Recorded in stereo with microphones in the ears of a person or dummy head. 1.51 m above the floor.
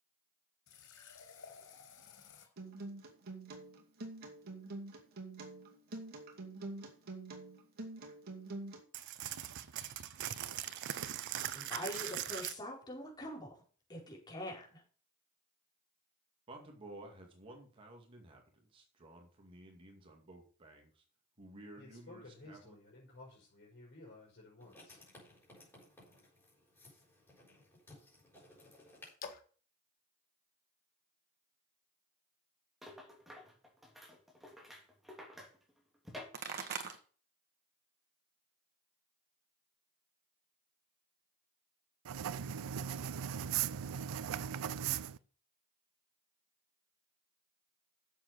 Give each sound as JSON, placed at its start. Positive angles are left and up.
{"t": 0.7, "sound": "a running tap", "side_deg": 70, "distance_m": 4.5}
{"t": 2.6, "sound": "a guitar", "side_deg": -50, "distance_m": 2.5}
{"t": 8.9, "sound": "crumpling", "side_deg": -60, "distance_m": 0.7}
{"t": 11.5, "sound": "a woman speaking", "side_deg": 25, "distance_m": 4.5}
{"t": 16.5, "sound": "a man speaking", "side_deg": -25, "distance_m": 2.0}
{"t": 21.8, "sound": "a man speaking", "side_deg": 55, "distance_m": 5.0}
{"t": 24.6, "sound": "writing", "side_deg": 10, "distance_m": 5.5}
{"t": 29.2, "sound": "a splash", "side_deg": 45, "distance_m": 1.5}
{"t": 32.8, "sound": "a rattle", "side_deg": 0, "distance_m": 3.0}
{"t": 36.3, "sound": "a pop", "side_deg": -50, "distance_m": 1.3}
{"t": 42.0, "sound": "writing", "side_deg": -75, "distance_m": 0.5}